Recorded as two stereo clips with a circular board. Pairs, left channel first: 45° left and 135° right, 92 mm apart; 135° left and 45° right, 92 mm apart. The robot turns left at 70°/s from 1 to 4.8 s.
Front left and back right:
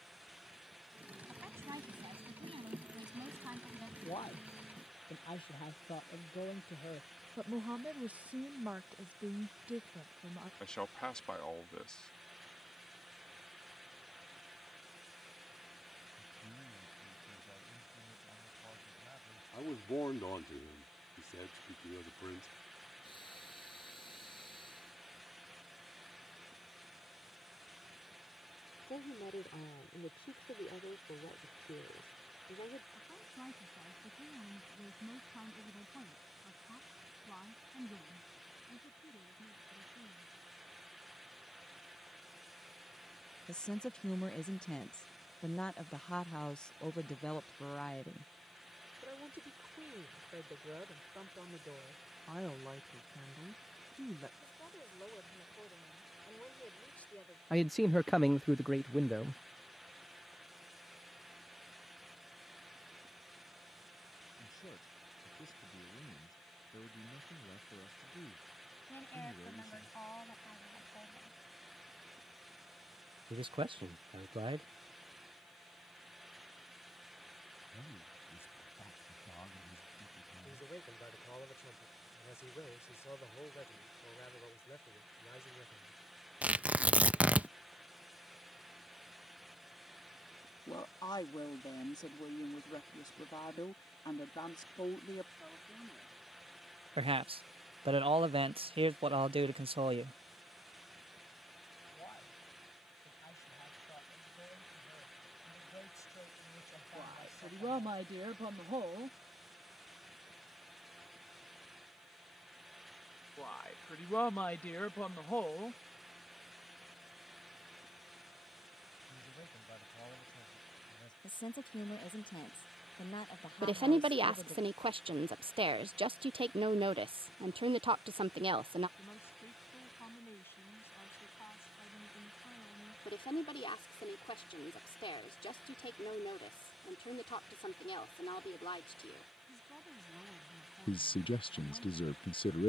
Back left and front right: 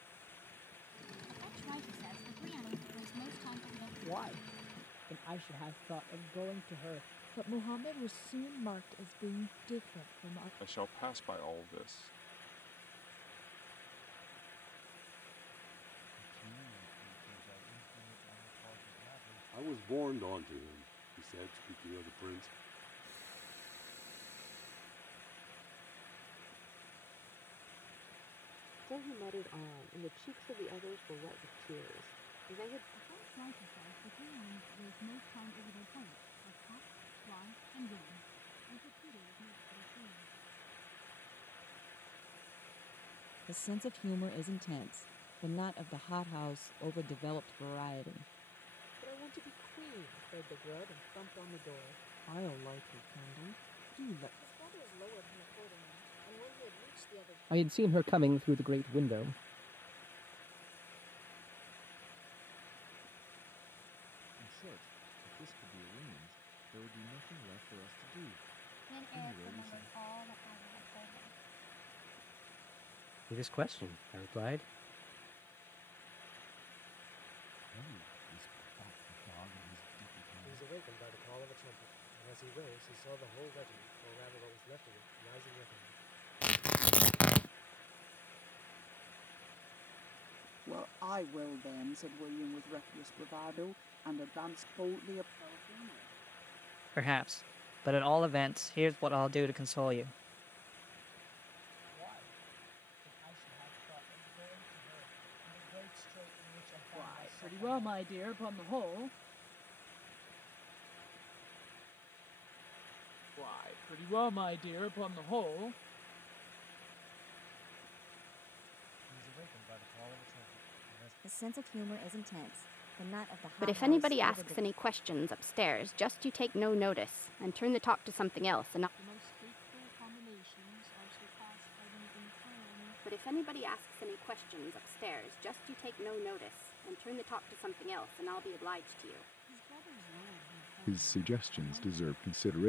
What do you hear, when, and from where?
1.3 s a woman speaking: 50° right; by 3.9 s 125° left
4.0 s a man speaking: 80° left; by 7.1 s 25° left
7.4 s a woman speaking: 150° left
10.6 s a man speaking: 130° left
16.2 s a man speaking: 140° left
19.5 s a man speaking: 5° right
23.0 s breathing: 15° left
28.9 s a woman speaking: 55° left
33.0 s a woman speaking: 130° left
38.7 s a woman speaking: 85° left
43.5 s a woman speaking: 125° left
49.0 s a woman speaking: 155° left
52.3 s a woman speaking: 140° left
54.4 s a woman speaking: 120° left
57.5 s a man speaking: 45° right
64.4 s a man speaking: straight ahead
68.9 s a woman speaking: 115° left
73.3 s a man speaking: 130° right
77.7 s a man speaking: 110° left
80.4 s a man speaking: 105° left
86.4 s tearing paper: straight behind
90.7 s a woman speaking: 5° left
95.4 s a woman speaking: 35° right
97.0 s a man speaking: 130° right
101.9 s a man speaking: 10° right
107.0 s a woman speaking: 120° right
113.4 s a woman speaking: 120° left
119.1 s a man speaking: 5° left
121.2 s a woman speaking: 15° left
123.6 s a woman speaking: 150° right
129.0 s a woman speaking: 20° right
133.1 s a woman speaking: 65° left
139.5 s a woman speaking: 40° right
140.9 s a man speaking: 65° left